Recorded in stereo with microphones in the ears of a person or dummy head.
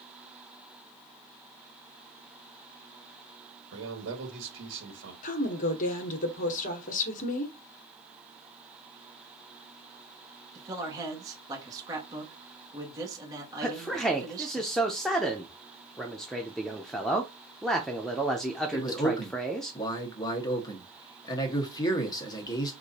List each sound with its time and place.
3.7 s a man speaking: 80° right, 1.7 m
5.2 s a woman speaking: 40° left (ahead or behind), 1.2 m
10.6 s a man speaking: 20° right (ahead or behind), 1.2 m
13.6 s a man speaking: 5° left (ahead or behind), 0.6 m
18.7 s a man speaking: 20° left (ahead or behind), 1.1 m